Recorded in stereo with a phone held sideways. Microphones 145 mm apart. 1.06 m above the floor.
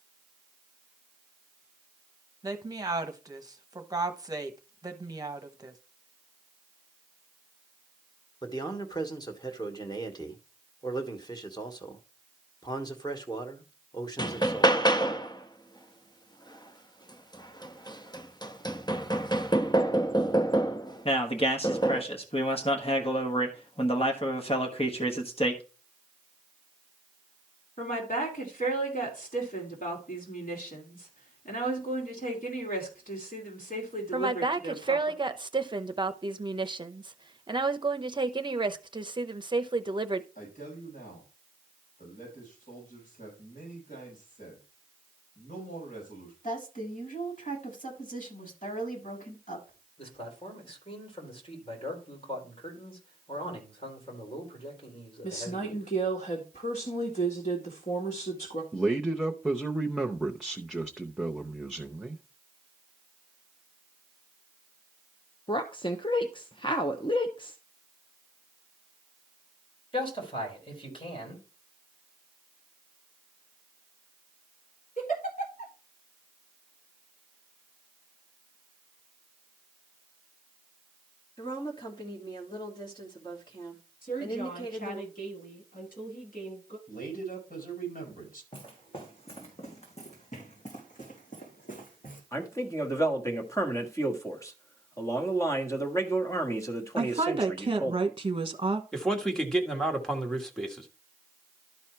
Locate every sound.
2.4 s a woman speaking: 25° right (ahead or behind), 1.2 m
8.4 s a man speaking: 25° left (ahead or behind), 1.3 m
14.2 s hammering: 30° left (ahead or behind), 0.5 m
21.1 s a man speaking: 45° left (ahead or behind), 1.2 m
27.8 s a woman speaking: 75° left (ahead or behind), 3 m
34.1 s a woman speaking: 30° right (ahead or behind), 0.7 m
40.4 s a man speaking: 65° left (ahead or behind), 5 m
46.4 s a woman speaking: 65° left (ahead or behind), 6.5 m
50.0 s a man speaking: 40° left (ahead or behind), 4 m
55.2 s a woman speaking: 70° left (ahead or behind), 1.8 m
58.7 s a man speaking: 5° right (ahead or behind), 0.7 m
65.5 s a woman speaking: 35° left (ahead or behind), 0.7 m
69.9 s a man speaking: 35° left (ahead or behind), 4 m
75.0 s a giggle: 65° left (ahead or behind), 4 m
81.4 s a woman speaking: 35° left (ahead or behind), 3 m
84.0 s a woman speaking: 80° left, 9 m
86.9 s a man speaking: 80° left, 5.5 m
88.5 s footsteps: 35° left (ahead or behind), 4 m; by 92.2 s 70° left (ahead or behind), 3.5 m
92.3 s a man speaking: 20° left (ahead or behind), 1.6 m
97.0 s a woman speaking: 35° right (ahead or behind), 1.2 m
98.9 s a man speaking: 5° left (ahead or behind), 1.6 m